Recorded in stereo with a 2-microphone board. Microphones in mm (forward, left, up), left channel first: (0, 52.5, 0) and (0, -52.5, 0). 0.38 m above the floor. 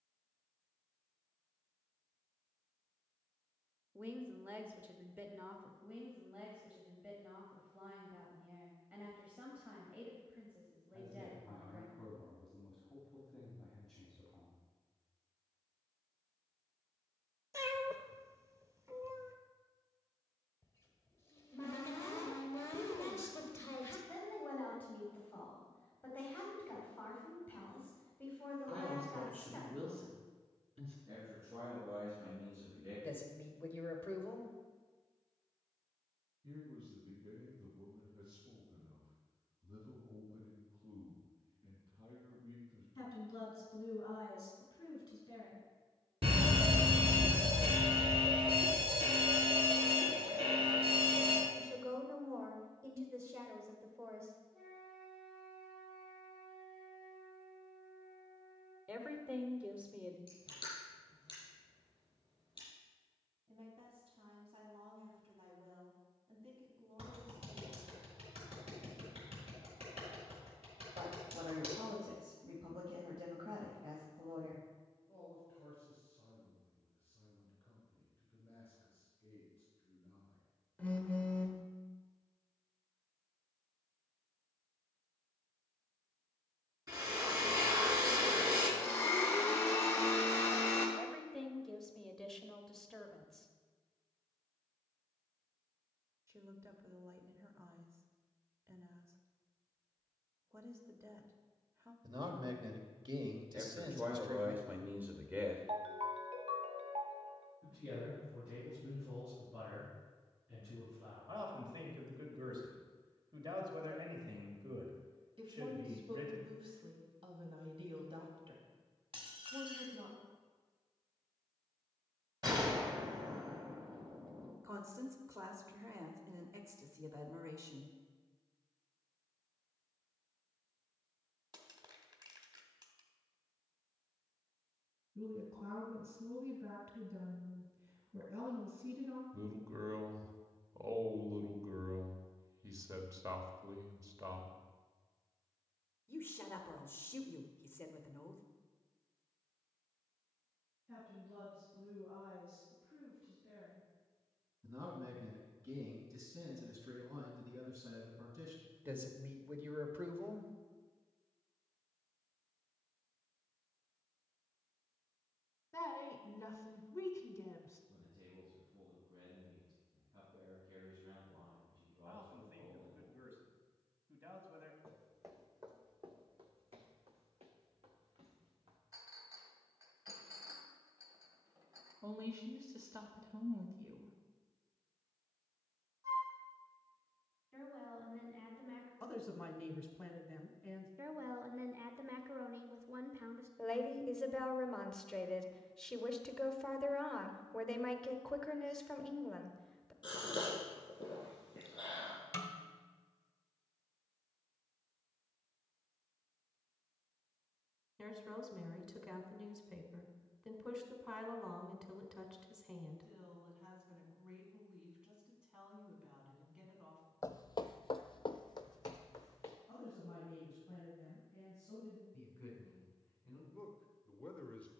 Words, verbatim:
Wings and legs which had been bitten off were flying about in the air, and after some time eight of the princesses lay As dead yet, upon my the iron ground. crowbar was the most hopeful thing I had chanced upon. Mamma, my nest of tights. Then they went out to meet the fall, but they hadn't got far from the palace before the I ladder asked got Archie stuck. Wilson. After trial-wise my means of predicting. Does it meet with your approval? Here was the beginning the woman had spoken of. Little opening clue. Entire wreath of... Captain Blood's blue eyes approved his bearing. We shall go no more into the shadows of the forest. Everything gives me a... In my best times I long after thy will, and think it glorious favour. But what are your politics, Republican or Democratic? Asked the lawyer. All of Tarsus silently with a silent company to Damascus gates drew nigh. Everything gives me additional disturbance. She looked up with a light in her eyes and asked, "What is the debt? How?" The non-magnetic gang descends After trial rise by means of the gas. Put together four tablespoonfuls of butter and two of flour. I often think of the good Gerson, who doubts whether anything good if should one be spoke written loosely of an ideal doctor. One would not. Constance clasped her hands in an ecstasy of admiration. Julia Cloud went slowly back to the dining room, where Ellen was seated on... Little girl, oh little girl, he said softly and stopped. You shut up or I'll shoot you, he said with an oath. Captain Blood's blue eyes approved his bearing. The non-magnetic gang descends in a straight line to the other side of the partition. Does it meet with your approval? That ain't nothing. We can get him. When the tables are full of bread and meat, and the cupbearer carries round wine, which he draws I often from a think bowl of the good Gerson, who doubts whether... Only she used to stop at home with you. Stir well and then add the mac. Others of my neighbors planted them and stir well and then add the macaroni with one pound of... Lady Isabel remonstrated. She wished to go farther on, where they might get quicker news from England. But... Nurse Rosemary took out the newspaper, then pushed the pile along until it touched his hand. Still, it has been a great relief just to tell you about it and get it off. Others of my neighbors planted them, and so did... Be a good man. And look, the weather is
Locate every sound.
4.0 s a woman speaking: 20° right (ahead or behind), 0.8 m
5.8 s a woman speaking: 15° right (ahead or behind), 1.7 m
10.9 s a man speaking: 5° left (ahead or behind), 2 m
17.5 s a cat meowing: 30° right (ahead or behind), 1.0 m
20.6 s a cupboard door: 25° left (ahead or behind), 1.4 m
24.1 s a woman speaking: 15° left (ahead or behind), 2.5 m
28.7 s a woman speaking: 75° right (ahead or behind), 4 m
31.1 s a man speaking: 30° right (ahead or behind), 5 m
33.0 s a man speaking: 20° left (ahead or behind), 1.6 m
36.4 s a man speaking: 45° right (ahead or behind), 3 m
43.0 s a woman speaking: 35° left (ahead or behind), 4.5 m
46.2 s an alarm: 65° right (ahead or behind), 2 m
51.5 s a woman speaking: 30° right (ahead or behind), 1.7 m
54.5 s a flute: centre (ahead or behind), 4.5 m
58.9 s a woman speaking: 15° right (ahead or behind), 1.0 m
60.3 s crushing: 45° left (ahead or behind), 4 m
63.5 s a woman speaking: 65° right (ahead or behind), 3 m
67.0 s a clap: 75° right (ahead or behind), 4.5 m
71.0 s a woman speaking: 60° right (ahead or behind), 1.6 m
75.1 s a man speaking: 20° left (ahead or behind), 5 m
80.8 s a phone buzzing: 15° left (ahead or behind), 1.1 m
86.9 s a drill: 35° right (ahead or behind), 2.5 m
88.8 s a blender: 25° left (ahead or behind), 1.3 m
91.0 s a woman speaking: 5° left (ahead or behind), 1.3 m
96.3 s a woman speaking: 25° right (ahead or behind), 1.1 m
102.0 s a man speaking: 45° right (ahead or behind), 1.3 m
103.5 s a man speaking: 15° right (ahead or behind), 0.9 m
105.7 s a ringtone: 75° right (ahead or behind), 0.9 m
107.6 s a man speaking: 10° right (ahead or behind), 5 m
111.3 s a man speaking: 45° right (ahead or behind), 2.0 m
115.4 s a woman speaking: 60° right (ahead or behind), 2.5 m
119.1 s dishes clattering: 55° right (ahead or behind), 1.6 m
122.4 s a gunshot: 40° right (ahead or behind), 1.8 m
124.6 s a woman speaking: 30° right (ahead or behind), 1.0 m
131.5 s crushing: 45° right (ahead or behind), 1.2 m
135.2 s a woman speaking: 30° right (ahead or behind), 3 m
139.3 s a man speaking: 30° right (ahead or behind), 1.1 m
146.1 s a woman speaking: 20° left (ahead or behind), 0.9 m
150.9 s a woman speaking: 15° right (ahead or behind), 4.5 m
154.6 s a man speaking: 30° right (ahead or behind), 2.5 m
158.8 s a man speaking: 20° right (ahead or behind), 1.2 m
165.7 s a woman speaking: 30° left (ahead or behind), 1.1 m
167.9 s a man speaking: 40° right (ahead or behind), 4 m
172.1 s a man speaking: 20° right (ahead or behind), 2 m
174.8 s footsteps: 25° right (ahead or behind), 1.5 m; by 178.8 s 75° right (ahead or behind), 2 m
178.9 s a clink: 35° right (ahead or behind), 1.6 m
182.0 s a woman speaking: 30° right (ahead or behind), 0.9 m
186.0 s a flute: 30° right (ahead or behind), 4 m
187.5 s a woman speaking: 10° left (ahead or behind), 3.5 m
189.0 s a woman speaking: 10° left (ahead or behind), 0.9 m
191.0 s a woman speaking: 25° right (ahead or behind), 0.9 m
193.6 s a woman speaking: 5° left (ahead or behind), 0.8 m
200.0 s a gasp: 45° left (ahead or behind), 4 m
202.3 s a snare drum: 25° left (ahead or behind), 1.0 m
208.0 s a woman speaking: 5° right (ahead or behind), 1.4 m
213.0 s a woman speaking: 10° right (ahead or behind), 3 m
217.2 s footsteps: 30° left (ahead or behind), 0.6 m; by 219.6 s 35° left (ahead or behind), 1.5 m
219.7 s a woman speaking: 30° left (ahead or behind), 3 m
222.1 s a man speaking: 20° left (ahead or behind), 3.5 m
223.5 s a man speaking: 15° left (ahead or behind), 0.8 m